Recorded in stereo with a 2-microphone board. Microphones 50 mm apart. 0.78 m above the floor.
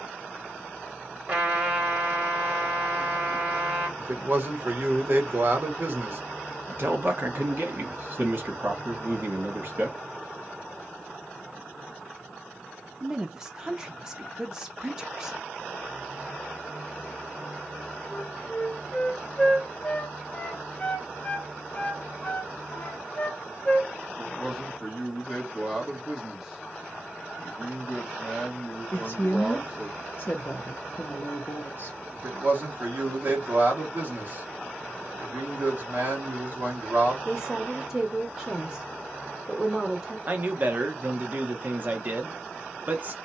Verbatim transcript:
If it wasn't for you, they'd go out of business. Tell Buck I couldn't get you, said Mister Proctor, moving another step. The men of this country must be good sprinters. If it wasn't for you, they'd go out of business. The Englishman you were going to rob, said Buck in a low voice. If it wasn't for you, they'd go out of business. The green goods man who was going to rob. They sat at a table of chairs, but were not attacked. I knew better than to do the things I did, but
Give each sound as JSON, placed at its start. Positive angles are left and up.
{"t": 1.3, "sound": "a trumpet", "side_deg": -35, "distance_m": 1.8}
{"t": 4.0, "sound": "a man speaking", "side_deg": -45, "distance_m": 1.0}
{"t": 6.7, "sound": "a man speaking", "side_deg": -50, "distance_m": 1.3}
{"t": 13.0, "sound": "a woman speaking", "side_deg": -10, "distance_m": 0.9}
{"t": 18.1, "sound": "a flute", "side_deg": 25, "distance_m": 0.7}
{"t": 24.1, "sound": "a man speaking", "side_deg": -10, "distance_m": 1.2}
{"t": 28.9, "sound": "a woman speaking", "side_deg": 40, "distance_m": 0.7}
{"t": 32.1, "sound": "a man speaking", "side_deg": -50, "distance_m": 1.5}
{"t": 37.2, "sound": "a woman speaking", "side_deg": -15, "distance_m": 1.3}
{"t": 40.3, "sound": "a man speaking", "side_deg": -40, "distance_m": 0.8}